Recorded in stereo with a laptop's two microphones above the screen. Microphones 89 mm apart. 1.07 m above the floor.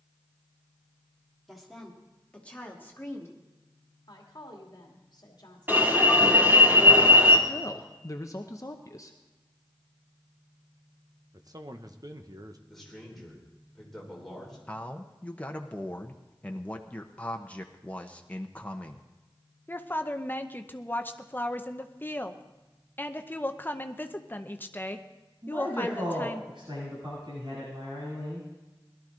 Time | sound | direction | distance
1.5 | a woman speaking | centre (ahead or behind) | 2 m
4.1 | a woman speaking | 50° left (ahead or behind) | 1.7 m
5.7 | an alarm | 25° right (ahead or behind) | 3 m
7.5 | a woman speaking | 35° left (ahead or behind) | 0.6 m
11.3 | a man speaking | 45° right (ahead or behind) | 0.9 m
12.7 | a man speaking | 5° left (ahead or behind) | 3.5 m
14.7 | a man speaking | 15° left (ahead or behind) | 0.9 m
19.7 | a woman speaking | 20° left (ahead or behind) | 0.6 m
25.4 | a man speaking | 70° right (ahead or behind) | 7.5 m